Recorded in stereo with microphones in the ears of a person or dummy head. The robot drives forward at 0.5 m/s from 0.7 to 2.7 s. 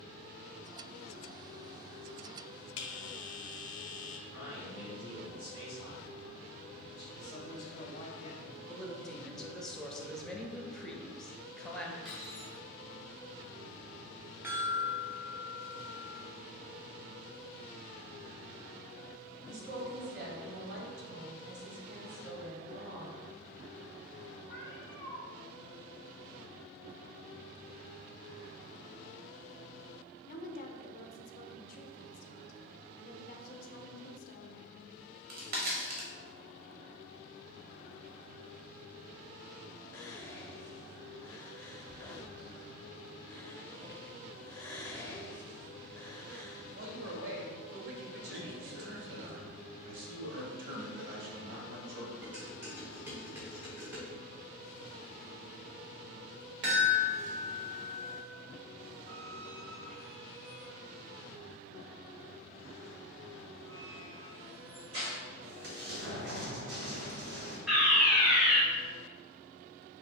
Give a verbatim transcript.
Little demon to the source of as many reprieves, calamity. He spoke his death in a light tone as his hands still read the law. No one doubted that Rose's word would be true for this time, and that the battle was held in Kingston.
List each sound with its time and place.
2.8 s a bell: 70° left (ahead or behind), 0.6 m
4.3 s a man speaking: 20° right (ahead or behind), 2.0 m
7.2 s a man speaking: 40° left (ahead or behind), 0.8 m
8.7 s a woman speaking: centre (ahead or behind), 0.5 m
12.1 s cutlery clinking: 5° left (ahead or behind), 1.5 m
14.4 s a chime: 10° right (ahead or behind), 0.7 m
19.5 s a woman speaking: 65° right (ahead or behind), 1.5 m
24.5 s a cat meowing: 10° left (ahead or behind), 1.7 m
30.3 s a woman speaking: 50° left (ahead or behind), 0.7 m
34.9 s a crack: 45° right (ahead or behind), 0.7 m
39.9 s whispering: 15° left (ahead or behind), 0.5 m
46.7 s a man speaking: 75° right (ahead or behind), 1.1 m
48.3 s a man speaking: 80° right, 1.1 m
52.2 s dishes clattering: 10° right (ahead or behind), 1.4 m
56.6 s a chime: 70° right (ahead or behind), 1.1 m
59.1 s a squeak: 35° right (ahead or behind), 1.9 m
65.4 s an explosion: 65° right (ahead or behind), 1.7 m
67.7 s a fire alarm: centre (ahead or behind), 1.1 m